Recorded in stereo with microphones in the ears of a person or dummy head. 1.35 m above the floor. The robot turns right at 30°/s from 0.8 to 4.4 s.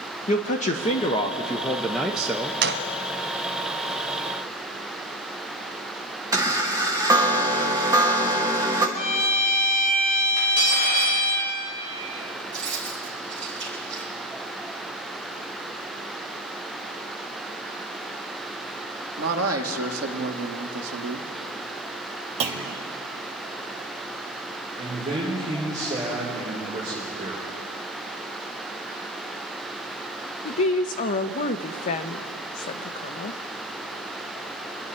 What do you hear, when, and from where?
0.3 s a man speaking: 145° left, 0.8 m; by 2.5 s 165° right, 0.8 m
2.6 s a gunshot: 65° right (ahead or behind), 1.0 m; by 2.9 s 60° right (ahead or behind), 1.0 m
6.3 s a chime: 20° right (ahead or behind), 1.4 m
9.0 s a violin: 5° right (ahead or behind), 4 m
10.4 s cutlery clinking: 40° left (ahead or behind), 4 m
12.5 s keys jangling: 40° right (ahead or behind), 3.5 m
19.2 s a man speaking: 80° right, 1.7 m
22.4 s a clunk: 35° right (ahead or behind), 1.1 m
24.8 s a man speaking: 40° right (ahead or behind), 4 m
30.4 s a woman speaking: 40° left (ahead or behind), 0.5 m